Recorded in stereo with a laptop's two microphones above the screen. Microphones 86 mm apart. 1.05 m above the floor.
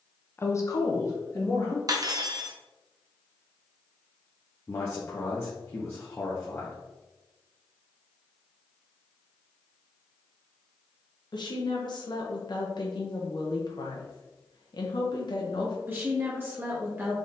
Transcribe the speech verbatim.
I was cold and more hungry. My surprise, he was horrified. But she never slept without thinking of Willie Price and hoping that no but she never slept without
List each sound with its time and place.
0.4 s a woman speaking: 25° left (ahead or behind), 0.6 m; by 1.8 s 40° left (ahead or behind), 1.9 m
1.9 s cutlery clinking: 45° right (ahead or behind), 0.7 m
4.7 s a man speaking: 30° left (ahead or behind), 0.9 m
11.3 s a woman speaking: 55° left (ahead or behind), 0.6 m
15.9 s a woman speaking: 25° right (ahead or behind), 0.9 m